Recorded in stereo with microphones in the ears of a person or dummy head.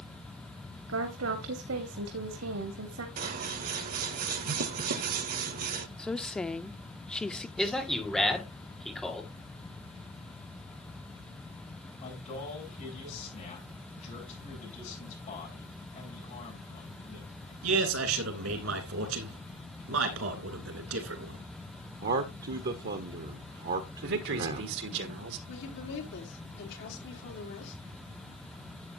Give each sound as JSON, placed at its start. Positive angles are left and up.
{"t": 0.9, "sound": "a woman speaking", "side_deg": -75, "distance_m": 1.7}
{"t": 3.2, "sound": "scissors", "side_deg": -45, "distance_m": 0.8}
{"t": 6.0, "sound": "a woman speaking", "side_deg": 5, "distance_m": 0.5}
{"t": 7.6, "sound": "a man speaking", "side_deg": 0, "distance_m": 4.0}
{"t": 12.0, "sound": "a man speaking", "side_deg": 35, "distance_m": 9.0}
{"t": 17.6, "sound": "a man speaking", "side_deg": -80, "distance_m": 3.0}
{"t": 22.0, "sound": "a man speaking", "side_deg": -45, "distance_m": 0.8}
{"t": 24.0, "sound": "a man speaking", "side_deg": -60, "distance_m": 1.4}
{"t": 25.5, "sound": "a woman speaking", "side_deg": 65, "distance_m": 4.0}